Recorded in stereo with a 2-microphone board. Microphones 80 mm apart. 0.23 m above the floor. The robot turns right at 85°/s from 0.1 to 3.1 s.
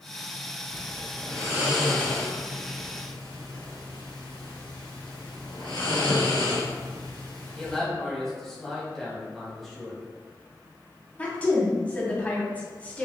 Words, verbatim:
He allowed Marius to slide down on the shore. Captain, said the pirates,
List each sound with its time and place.
0.7 s snoring: 80° right, 1.1 m; by 7.8 s 75° left (ahead or behind), 1.1 m
7.6 s a man speaking: 5° left (ahead or behind), 1.1 m
11.2 s a woman speaking: 20° left (ahead or behind), 1.2 m